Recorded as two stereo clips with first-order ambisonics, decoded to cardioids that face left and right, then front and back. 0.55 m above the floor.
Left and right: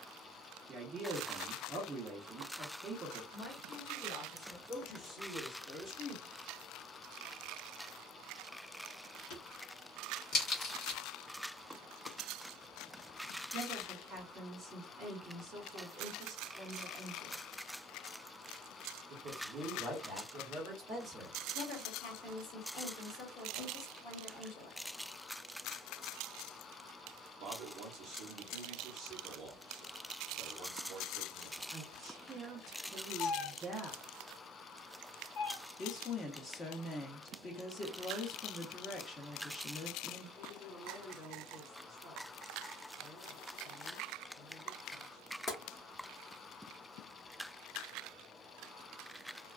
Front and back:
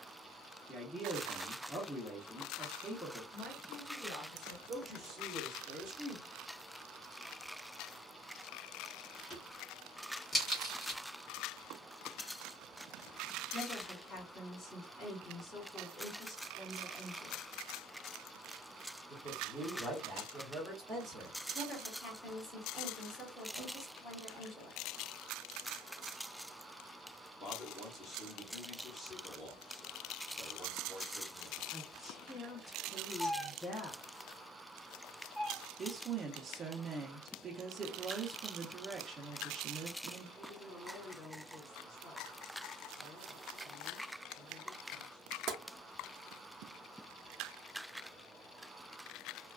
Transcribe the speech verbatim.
The ideas then, of relations are capable. Might be the opposite. Don't you see it as thirsty? Never had Catherine listened to anything so full of interest and her interest. Because we write back to Herbert Spencer. Never had Catherine listened to anything so full of interest wonder Angela. Father once assumed the duties of signal officer, but once more taken. I can't believe that. This wind is so named because it blows from the direction of the Chinook wind.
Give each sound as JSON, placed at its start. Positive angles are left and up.
{"t": 0.7, "sound": "a man speaking", "azimuth_deg": -70, "distance_m": 0.8}
{"t": 3.3, "sound": "a woman speaking", "azimuth_deg": 50, "distance_m": 1.4}
{"t": 4.7, "sound": "a man speaking", "azimuth_deg": 135, "distance_m": 1.4}
{"t": 9.3, "sound": "a crack", "azimuth_deg": 70, "distance_m": 1.1}
{"t": 13.5, "sound": "a woman speaking", "azimuth_deg": -40, "distance_m": 1.2}
{"t": 19.1, "sound": "a man speaking", "azimuth_deg": -90, "distance_m": 1.4}
{"t": 21.6, "sound": "a woman speaking", "azimuth_deg": 70, "distance_m": 1.6}
{"t": 27.4, "sound": "a man speaking", "azimuth_deg": -80, "distance_m": 0.9}
{"t": 31.7, "sound": "a woman speaking", "azimuth_deg": -25, "distance_m": 0.7}
{"t": 33.2, "sound": "a cat meowing", "azimuth_deg": 80, "distance_m": 0.8}
{"t": 35.8, "sound": "a woman speaking", "azimuth_deg": 130, "distance_m": 0.7}
{"t": 40.4, "sound": "a woman speaking", "azimuth_deg": 20, "distance_m": 1.5}
{"t": 45.5, "sound": "tapping", "azimuth_deg": 145, "distance_m": 0.7}